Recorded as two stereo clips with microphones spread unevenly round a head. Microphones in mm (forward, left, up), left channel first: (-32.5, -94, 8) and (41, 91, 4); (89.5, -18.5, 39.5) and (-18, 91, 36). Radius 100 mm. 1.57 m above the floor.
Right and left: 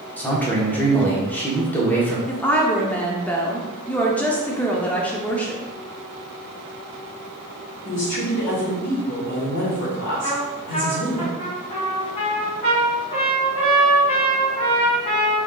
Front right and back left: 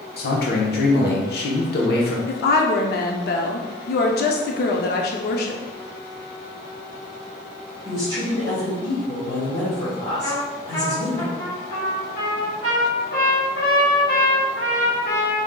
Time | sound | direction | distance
0.2 | a man speaking | 30° right | 1.1 m
2.3 | a woman speaking | 30° right | 0.6 m
7.8 | a woman speaking | 75° right | 1.9 m
10.2 | a trumpet | 60° right | 1.9 m